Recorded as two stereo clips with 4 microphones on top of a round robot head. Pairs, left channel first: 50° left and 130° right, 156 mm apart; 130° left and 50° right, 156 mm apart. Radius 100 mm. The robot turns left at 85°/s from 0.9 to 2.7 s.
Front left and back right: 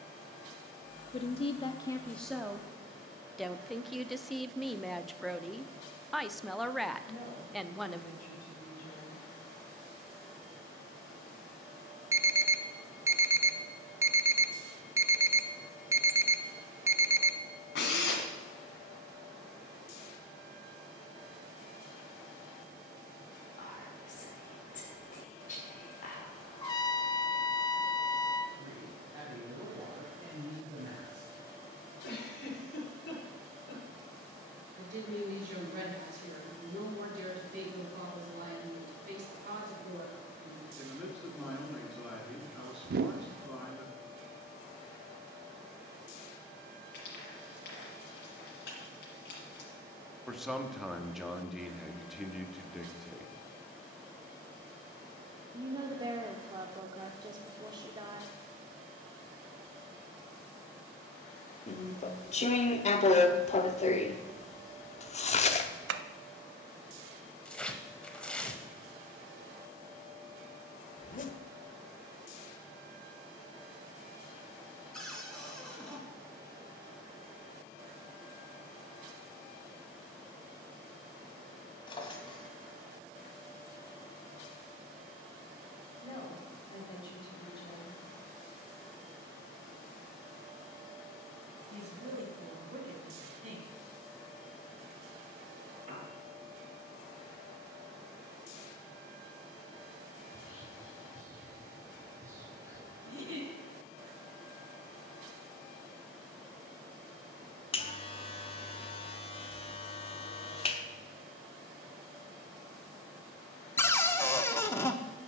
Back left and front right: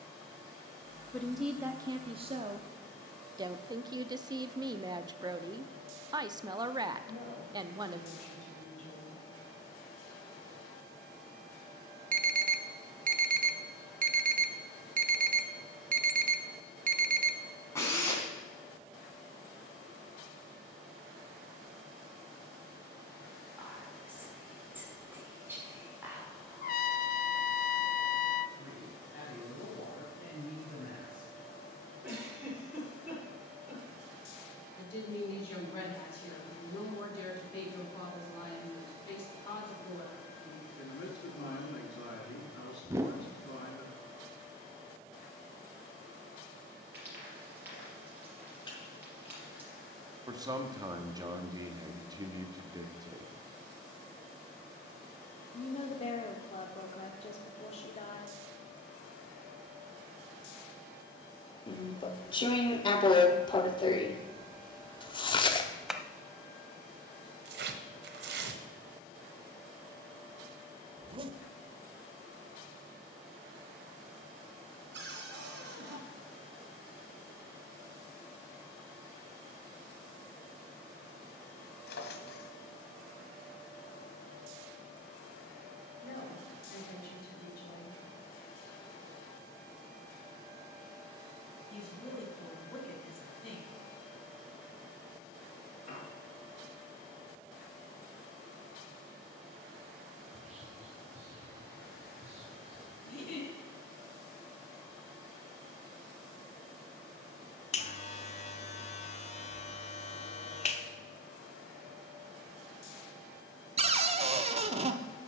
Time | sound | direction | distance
1.1 | a woman speaking | 60° left | 0.8 m
3.4 | a woman speaking | 40° right | 0.7 m
7.0 | a woman speaking | 90° left | 3 m
12.1 | an alarm | 60° right | 0.7 m
17.8 | a drill | 55° left | 3 m
23.6 | whispering | 25° left | 2 m
26.6 | a trumpet | 110° left | 0.5 m
28.6 | a man speaking | 165° left | 3 m
32.0 | a giggle | 30° left | 5.5 m
34.8 | a woman speaking | 170° right | 5.5 m
40.8 | a man speaking | 145° left | 6 m
42.9 | a whoosh | 120° right | 0.5 m
46.9 | frying | 30° left | 4.5 m
48.7 | typing on a keyboard | 65° left | 3.5 m
50.3 | a man speaking | 45° right | 1.4 m
55.5 | a woman speaking | 170° left | 1.0 m
61.7 | chewing | 80° left | 1.0 m
65.9 | tapping | 135° right | 0.5 m
67.5 | tearing paper | 35° right | 1.0 m
71.0 | a zipper | 10° left | 0.8 m
74.9 | a cupboard door | 35° right | 2.5 m
81.9 | a drawer | 110° left | 1.4 m
86.0 | a woman speaking | 110° left | 3 m
91.7 | a woman speaking | 175° right | 4.5 m
95.9 | a piano | straight behind | 4.5 m
100.3 | whispering | 65° right | 1.5 m
103.0 | a giggle | 160° left | 6 m
107.7 | a buzzer | 95° left | 1.2 m
113.8 | a cupboard door | 20° right | 0.9 m